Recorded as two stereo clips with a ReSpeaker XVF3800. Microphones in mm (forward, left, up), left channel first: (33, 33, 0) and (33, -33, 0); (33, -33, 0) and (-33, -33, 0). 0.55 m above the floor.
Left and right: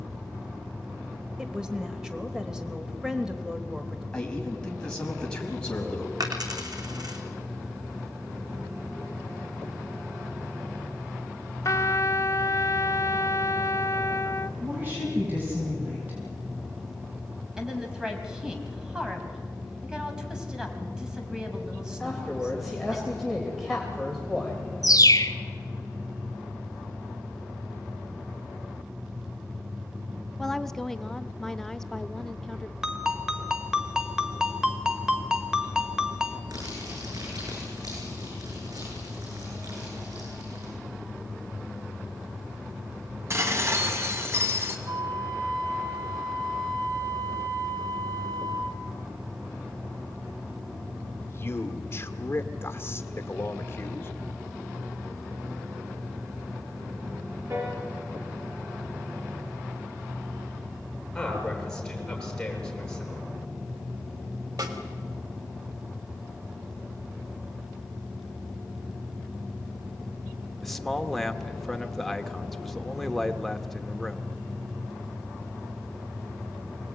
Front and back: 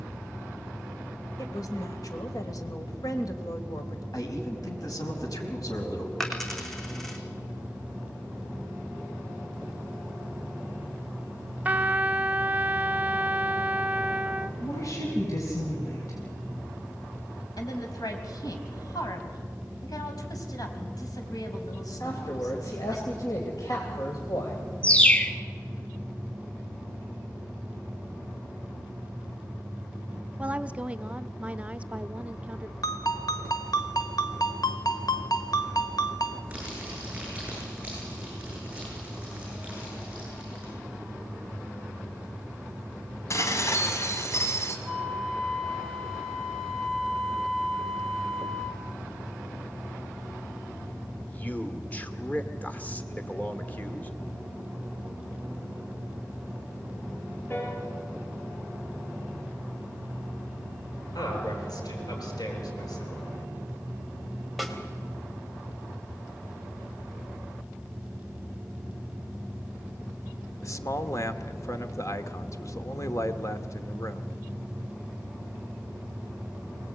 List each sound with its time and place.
1.4 s a woman speaking: 10° right, 2.5 m
4.1 s a man speaking: 15° left, 4 m
6.2 s a dropped coin: 85° right, 3 m
11.7 s a trumpet: 115° left, 0.5 m
14.6 s a woman speaking: 30° right, 6 m
17.6 s a woman speaking: 10° right, 4 m
22.0 s a man speaking: straight ahead, 3 m
24.8 s a bird: 70° left, 1.3 m
30.4 s a woman speaking: 160° left, 0.6 m
32.8 s a ringtone: 10° right, 1.3 m
36.5 s crumpling: 110° right, 9 m
43.3 s dishes clattering: 40° right, 2.5 m
44.9 s a flute: 85° right, 2 m
51.2 s a man speaking: 55° left, 1.8 m
57.5 s a piano: 55° right, 6 m
61.1 s a man speaking: 10° left, 8.5 m
64.6 s a snare drum: 95° right, 3 m
70.6 s a man speaking: 5° left, 1.3 m